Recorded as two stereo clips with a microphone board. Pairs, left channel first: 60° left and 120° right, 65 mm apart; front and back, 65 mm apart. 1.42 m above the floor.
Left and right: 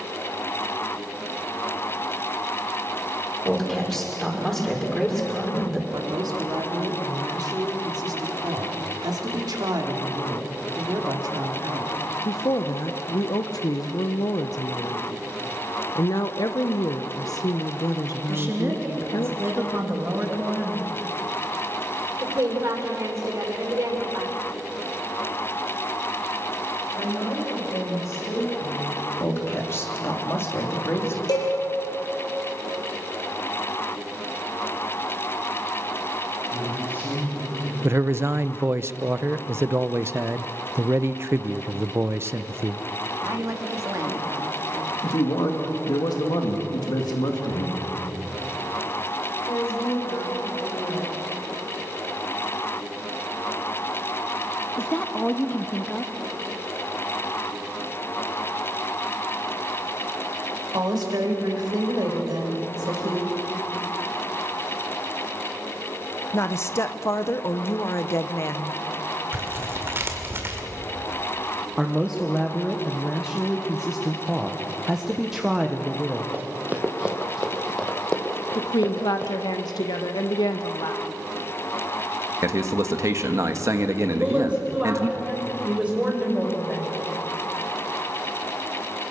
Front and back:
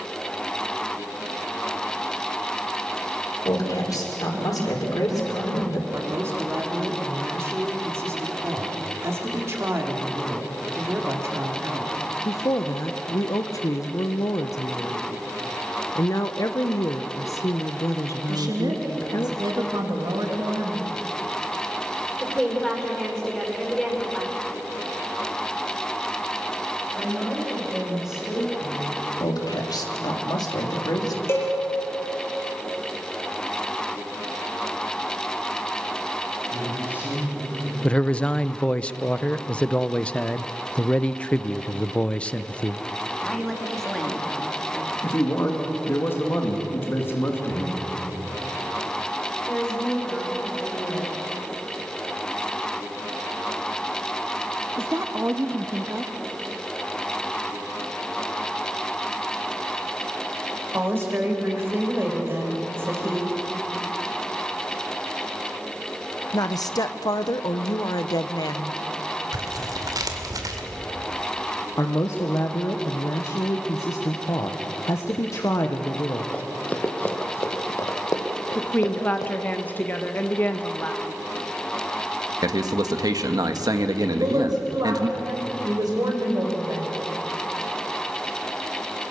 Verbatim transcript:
Old caps thought must be the greatest problem that one used to rival in naturally consistent play. Has to be tried in the world, but the robots don't help. Before that, we oak trees were lords in the world. And now every year I see my brothers marry. Terus itu kontrol itu orang. Itu itu aja yang sudah kita lihat apa. Old caps thought must be the greatest. But her resigned voice brought her, as it always had, the ready tribute of the boy's sympathy. Why do you like to be so angry? If he won, there was the money, which meant so much to him. There is no God but Is that all you can think of? All is very briefly related then, said he. Not a step farther, or you are a dead man. Our most elaborate and rationally consistent thought has to be tried in the world. The queen clapped her hands together and began to laugh. At his solicitation, I sang it again and again, and he was warned in local bank.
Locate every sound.
3.5 s a woman speaking: 25° right, 5.5 m
5.9 s a man speaking: 130° right, 3.5 m
12.2 s a woman speaking: 35° left, 0.9 m
18.3 s a woman speaking: 175° right, 3 m
22.2 s a woman speaking: 85° right, 5.5 m
26.9 s a woman speaking: 100° left, 8 m
29.2 s a woman speaking: 10° left, 3 m
31.3 s a cowbell: 50° left, 7 m
36.5 s a man speaking: 115° left, 10 m
37.8 s a man speaking: 70° right, 0.6 m
43.2 s a woman speaking: 85° right, 3 m
45.0 s a man speaking: 55° left, 2.5 m
49.5 s a woman speaking: 80° left, 5.5 m
54.8 s a woman speaking: 130° left, 1.0 m
60.7 s a woman speaking: 125° right, 5 m
66.3 s a woman speaking: 15° left, 1.0 m
69.3 s tearing paper: 170° right, 2.5 m
71.8 s a man speaking: 35° right, 1.3 m
76.3 s running footsteps: 70° right, 2.5 m; by 79.3 s 10° left, 3 m
78.5 s a woman speaking: 65° left, 1.7 m
82.4 s a man speaking: 160° right, 1.6 m
84.1 s a woman speaking: 170° left, 5 m